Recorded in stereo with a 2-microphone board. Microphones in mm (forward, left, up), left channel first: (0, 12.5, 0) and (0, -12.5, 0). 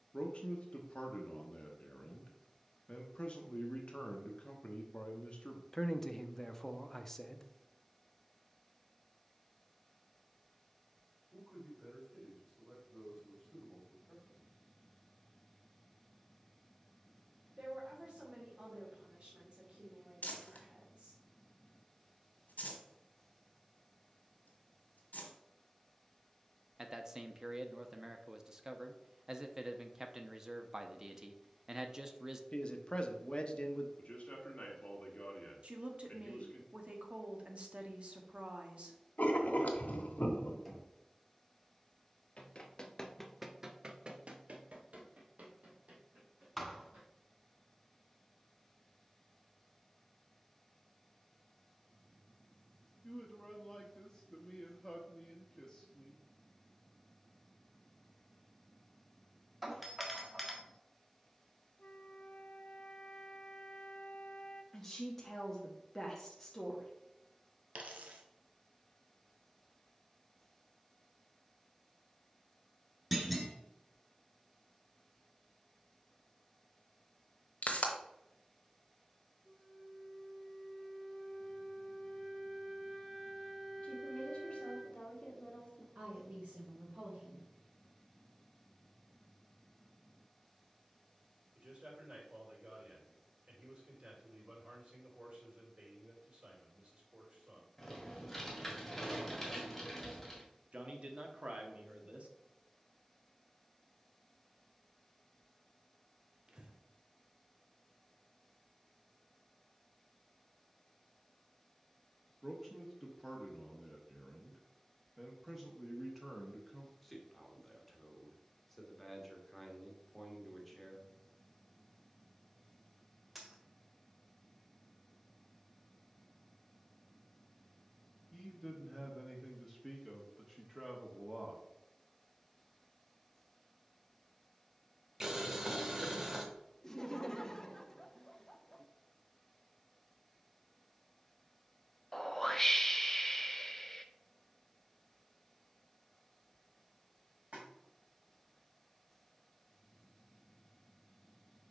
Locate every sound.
0.1 s a man speaking: 45° left (ahead or behind), 0.8 m
5.7 s a man speaking: 15° left (ahead or behind), 0.6 m
11.3 s a man speaking: 15° right (ahead or behind), 3 m
17.6 s a woman speaking: 45° right (ahead or behind), 2 m
20.2 s crumpling: 80° left, 1.5 m
26.8 s a man speaking: 20° right (ahead or behind), 0.6 m
32.5 s a man speaking: 40° left (ahead or behind), 0.7 m
34.0 s a man speaking: 50° left (ahead or behind), 1.6 m
35.6 s a woman speaking: 45° right (ahead or behind), 1.1 m
39.2 s writing: 85° left, 1.0 m
40.6 s knocking: 5° right (ahead or behind), 1.7 m
42.4 s running footsteps: 45° left (ahead or behind), 0.9 m; by 47.1 s 75° right (ahead or behind), 2.5 m
46.6 s a thud: centre (ahead or behind), 1.0 m
53.0 s a man speaking: 20° left (ahead or behind), 0.8 m
59.6 s a doorbell: centre (ahead or behind), 1.2 m
61.8 s a flute: 55° left (ahead or behind), 0.6 m
64.7 s a woman speaking: 10° left (ahead or behind), 1.0 m
67.8 s a dropped coin: 65° right (ahead or behind), 1.3 m
73.1 s a clunk: 5° right (ahead or behind), 1.2 m
77.6 s a pop: 60° left (ahead or behind), 1.0 m
79.5 s a flute: centre (ahead or behind), 1.0 m
83.8 s a woman speaking: 45° left (ahead or behind), 1.9 m
86.0 s a woman speaking: 75° right (ahead or behind), 2.5 m
91.5 s a man speaking: 50° right (ahead or behind), 2.5 m
97.8 s typing on a keyboard: 5° left (ahead or behind), 2 m
100.7 s a man speaking: 50° right (ahead or behind), 1.2 m
106.5 s breathing: 40° right (ahead or behind), 0.8 m
112.4 s a man speaking: 10° right (ahead or behind), 1.0 m
117.0 s a man speaking: 5° left (ahead or behind), 1.3 m
123.3 s a dropped coin: 10° right (ahead or behind), 1.3 m
128.3 s a man speaking: 5° right (ahead or behind), 1.1 m
135.2 s boiling: 20° right (ahead or behind), 1.2 m
136.8 s laughter: 20° left (ahead or behind), 0.5 m
142.1 s a whoosh: 15° left (ahead or behind), 0.5 m
147.5 s a splash: 75° right (ahead or behind), 3.5 m